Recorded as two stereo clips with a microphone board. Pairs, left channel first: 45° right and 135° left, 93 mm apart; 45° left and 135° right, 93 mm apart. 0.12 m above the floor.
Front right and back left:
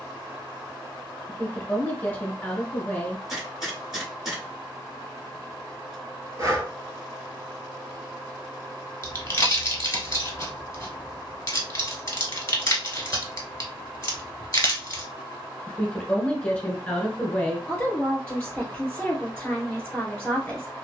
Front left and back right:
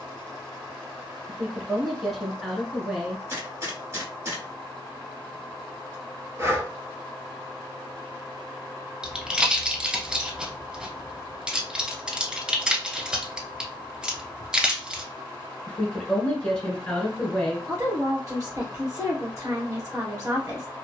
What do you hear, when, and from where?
1.3 s a woman speaking: 45° right, 1.1 m
3.3 s a gunshot: 140° right, 1.7 m
6.4 s breathing: 175° left, 0.7 m
9.0 s a pop: 60° right, 0.9 m
15.7 s a woman speaking: 5° right, 1.1 m
17.7 s a woman speaking: 105° right, 1.7 m